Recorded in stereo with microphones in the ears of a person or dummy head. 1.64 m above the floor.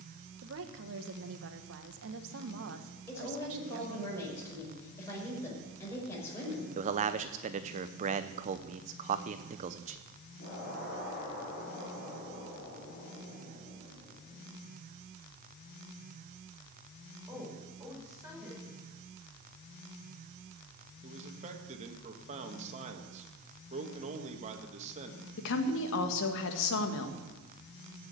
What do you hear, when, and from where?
0.4 s a woman speaking: 70° right (ahead or behind), 1.3 m
3.1 s a woman speaking: 20° left (ahead or behind), 6 m
6.8 s a man speaking: 40° right (ahead or behind), 0.8 m
10.4 s an explosion: 50° left (ahead or behind), 4 m
17.3 s a woman speaking: 15° right (ahead or behind), 6.5 m
21.0 s a man speaking: 35° right (ahead or behind), 1.7 m
25.4 s a woman speaking: 75° left (ahead or behind), 1.6 m